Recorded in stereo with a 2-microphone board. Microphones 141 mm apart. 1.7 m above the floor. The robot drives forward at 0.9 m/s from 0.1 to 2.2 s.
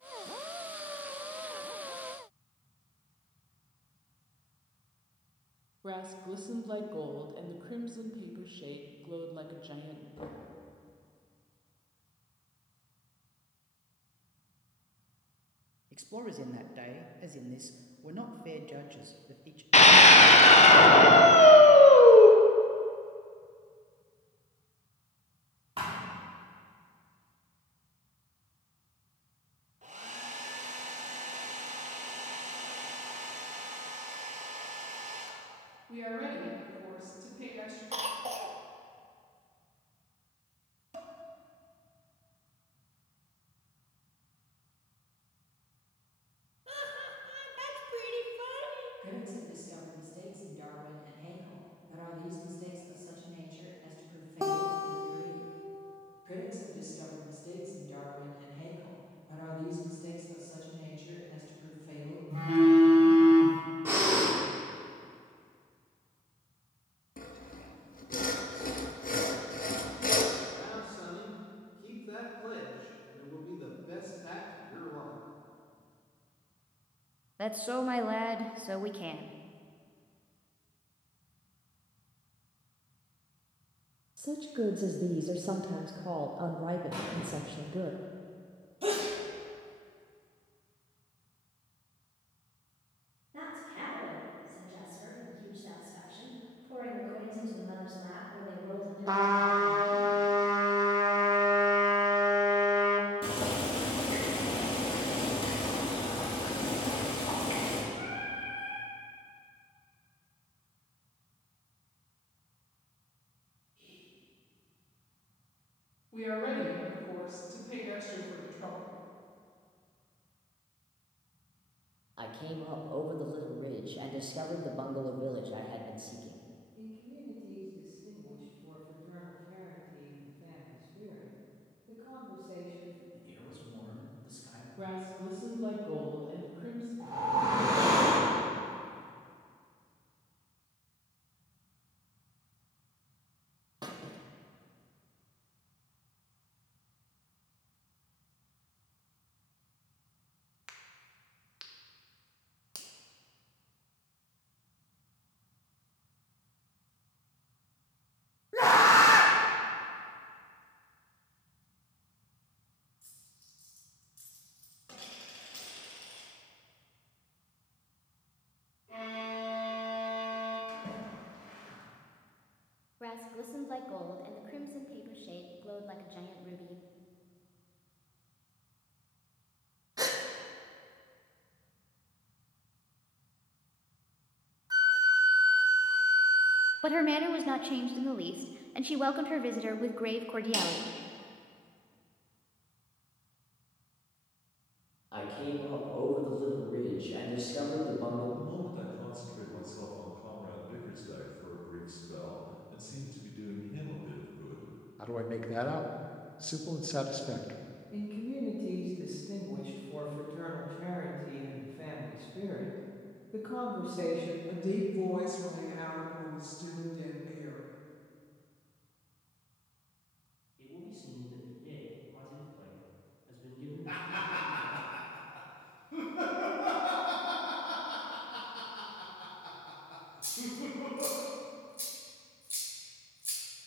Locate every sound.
5.8 s a woman speaking: 35° right (ahead or behind), 0.7 m
10.2 s knocking: 40° left (ahead or behind), 0.9 m
15.9 s a man speaking: 70° right (ahead or behind), 0.6 m
19.7 s a scream: 50° left (ahead or behind), 0.9 m
25.8 s a thud: 45° right (ahead or behind), 2 m
29.8 s a hair dryer: 60° right (ahead or behind), 0.7 m
35.9 s a woman speaking: 60° right (ahead or behind), 3 m
37.9 s a cough: 50° right (ahead or behind), 0.7 m
40.9 s dishes clattering: 60° right (ahead or behind), 1.5 m
46.7 s laughter: 45° right (ahead or behind), 1.0 m
49.0 s a woman speaking: 70° right (ahead or behind), 3 m
54.4 s a guitar: 25° right (ahead or behind), 0.9 m
56.2 s a woman speaking: 50° left (ahead or behind), 3 m
62.3 s a phone buzzing: 45° right (ahead or behind), 1.9 m
63.9 s breathing: 20° right (ahead or behind), 2 m
67.2 s sawing: 80° left, 0.6 m
70.5 s a man speaking: 40° left (ahead or behind), 3.5 m
77.4 s a woman speaking: 10° right (ahead or behind), 0.5 m
84.2 s a woman speaking: 35° right (ahead or behind), 0.5 m
86.9 s a squeak: 30° right (ahead or behind), 3.5 m
88.8 s a sneeze: 45° right (ahead or behind), 1.2 m
93.3 s a woman speaking: 70° right (ahead or behind), 3.5 m
99.1 s a trumpet: 25° right (ahead or behind), 0.9 m
103.2 s boiling: 40° left (ahead or behind), 1.8 m
107.9 s singing: 55° right (ahead or behind), 4 m
113.8 s whispering: 85° right, 3 m
116.1 s a woman speaking: 50° left (ahead or behind), 3 m
122.2 s a man speaking: 35° right (ahead or behind), 1.0 m
126.7 s a man speaking: 70° right (ahead or behind), 1.8 m
133.1 s a man speaking: 30° left (ahead or behind), 3 m
134.8 s a woman speaking: 45° right (ahead or behind), 1.2 m
137.0 s a whoosh: 25° right (ahead or behind), 2 m
143.8 s a squeak: 30° right (ahead or behind), 0.7 m
150.7 s a crack: 5° right (ahead or behind), 1.0 m
152.8 s a finger snap: 30° left (ahead or behind), 1.0 m
158.5 s a scream: 20° left (ahead or behind), 0.9 m
163.0 s a dropped coin: 15° left (ahead or behind), 3.5 m
168.9 s a violin: 60° left (ahead or behind), 3 m
170.7 s a splash: 75° left (ahead or behind), 4 m
173.0 s a woman speaking: 15° left (ahead or behind), 1.0 m
180.0 s a gasp: 25° right (ahead or behind), 0.8 m
184.7 s a flute: 30° right (ahead or behind), 0.6 m
186.8 s a woman speaking: 10° right (ahead or behind), 0.5 m
190.5 s a snare drum: 65° right (ahead or behind), 1.3 m
195.1 s a man speaking: 35° left (ahead or behind), 2.5 m
198.4 s a man speaking: 75° left (ahead or behind), 1.6 m
205.0 s a man speaking: 5° left (ahead or behind), 0.9 m
207.9 s a man speaking: 10° left (ahead or behind), 1.7 m
214.5 s a woman speaking: 40° left (ahead or behind), 2.0 m
220.6 s a man speaking: 85° left, 3.5 m
223.9 s laughter: 85° left, 1.5 m
230.2 s a dropped coin: 15° right (ahead or behind), 2 m